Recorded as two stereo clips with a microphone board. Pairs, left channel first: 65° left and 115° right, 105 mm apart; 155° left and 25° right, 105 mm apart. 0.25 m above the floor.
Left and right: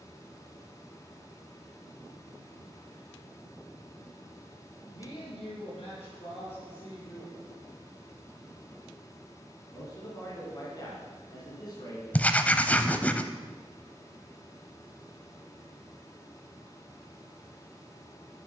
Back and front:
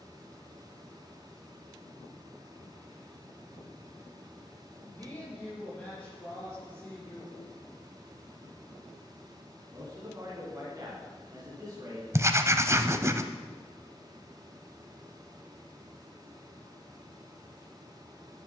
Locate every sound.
4.9 s a woman speaking: 80° left, 4.5 m
9.7 s a man speaking: 25° left, 3 m
12.1 s writing: 5° left, 0.6 m